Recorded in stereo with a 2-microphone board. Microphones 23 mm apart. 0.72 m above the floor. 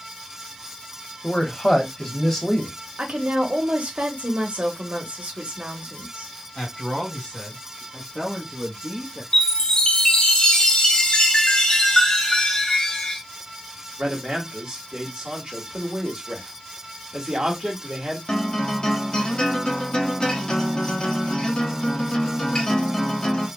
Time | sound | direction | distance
1.2 | a man speaking | 15° left (ahead or behind) | 1.2 m
3.0 | a woman speaking | 70° right (ahead or behind) | 1.2 m
6.5 | a man speaking | 55° left (ahead or behind) | 2 m
7.9 | a man speaking | 5° left (ahead or behind) | 0.8 m
9.3 | a chime | 30° left (ahead or behind) | 0.7 m
14.0 | a man speaking | 35° right (ahead or behind) | 1.4 m
18.3 | a guitar | 35° left (ahead or behind) | 0.9 m